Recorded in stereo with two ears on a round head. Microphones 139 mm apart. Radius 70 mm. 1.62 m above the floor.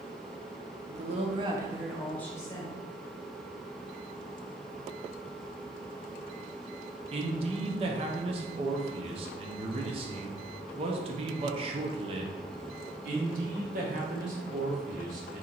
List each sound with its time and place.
0.9 s a woman speaking: 55° right (ahead or behind), 0.8 m; by 2.8 s 30° left (ahead or behind), 0.9 m
7.1 s a man speaking: 40° right (ahead or behind), 0.6 m
13.1 s a man speaking: 55° right (ahead or behind), 1.0 m